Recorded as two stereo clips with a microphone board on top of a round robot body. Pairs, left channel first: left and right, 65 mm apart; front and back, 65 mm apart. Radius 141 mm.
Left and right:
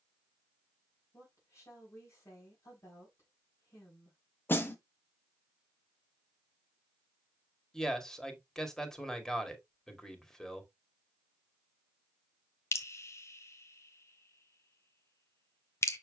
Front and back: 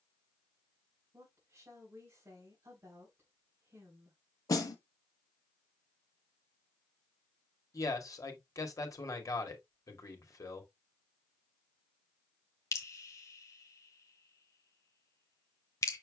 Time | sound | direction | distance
1.1 | a woman speaking | 130° left | 4.5 m
4.5 | a snare drum | 35° left | 0.9 m
7.7 | a man speaking | 10° left | 2 m
12.7 | dripping | 45° left | 0.8 m